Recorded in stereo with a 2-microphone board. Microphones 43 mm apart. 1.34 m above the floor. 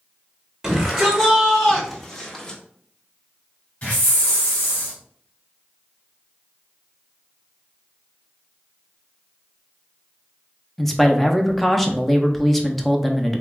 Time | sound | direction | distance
0.6 | a shout | 15° right (ahead or behind) | 2 m
3.8 | a hiss | 45° left (ahead or behind) | 2 m
10.8 | a man speaking | 5° left (ahead or behind) | 0.7 m